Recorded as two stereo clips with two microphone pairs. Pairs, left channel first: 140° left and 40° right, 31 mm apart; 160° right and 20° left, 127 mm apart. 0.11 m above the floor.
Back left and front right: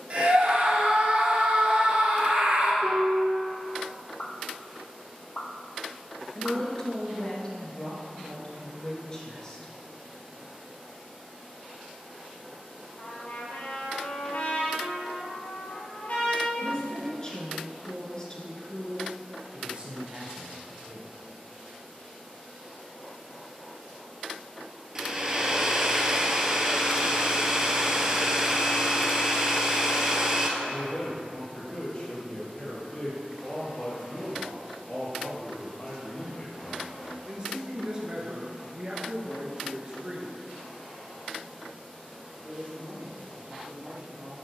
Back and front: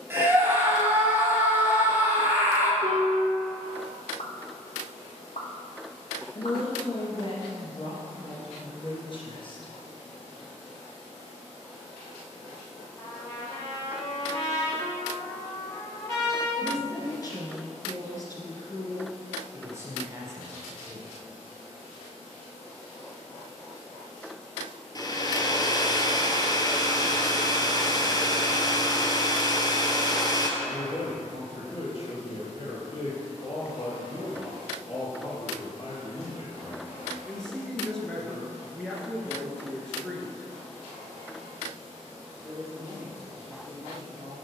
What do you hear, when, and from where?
0.1 s a scream: 40° right, 1.3 m
2.8 s a piano: 50° right, 2.5 m
4.2 s a pop: 175° right, 1.0 m
6.3 s a woman speaking: 160° right, 2.0 m
13.0 s a trumpet: 140° left, 2.5 m
16.6 s a woman speaking: straight behind, 1.6 m
19.5 s a man speaking: 25° right, 1.6 m
24.9 s a hair dryer: 105° right, 0.8 m
30.6 s a man speaking: 175° right, 2.5 m
37.2 s a man speaking: 75° right, 1.4 m
42.4 s a man speaking: 50° right, 2.5 m